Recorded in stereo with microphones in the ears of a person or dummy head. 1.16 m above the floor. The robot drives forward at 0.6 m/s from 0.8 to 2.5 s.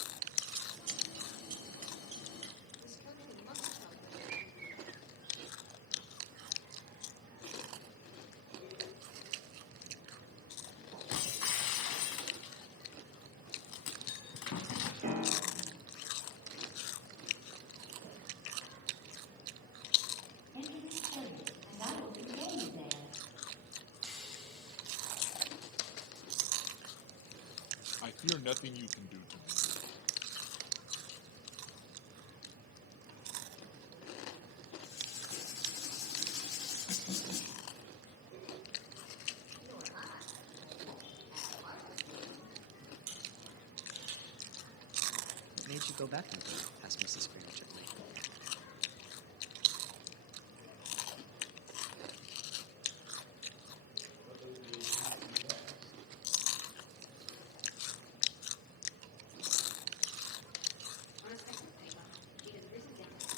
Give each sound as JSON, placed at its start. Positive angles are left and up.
{"t": 0.5, "sound": "scissors", "side_deg": -55, "distance_m": 0.9}
{"t": 2.8, "sound": "a woman speaking", "side_deg": 60, "distance_m": 4.5}
{"t": 4.2, "sound": "a bird", "side_deg": -50, "distance_m": 1.5}
{"t": 11.1, "sound": "breaking glass", "side_deg": 65, "distance_m": 2.0}
{"t": 15.0, "sound": "a piano", "side_deg": -30, "distance_m": 5.0}
{"t": 20.5, "sound": "a woman speaking", "side_deg": -10, "distance_m": 9.0}
{"t": 24.0, "sound": "frying", "side_deg": 0, "distance_m": 7.0}
{"t": 28.0, "sound": "a man speaking", "side_deg": 70, "distance_m": 0.5}
{"t": 34.8, "sound": "writing", "side_deg": 35, "distance_m": 6.0}
{"t": 39.6, "sound": "a woman speaking", "side_deg": -15, "distance_m": 4.0}
{"t": 43.1, "sound": "a camera shutter", "side_deg": -75, "distance_m": 9.5}
{"t": 45.6, "sound": "a man speaking", "side_deg": -70, "distance_m": 0.7}
{"t": 54.2, "sound": "a man speaking", "side_deg": -20, "distance_m": 6.5}
{"t": 61.2, "sound": "a woman speaking", "side_deg": 85, "distance_m": 4.0}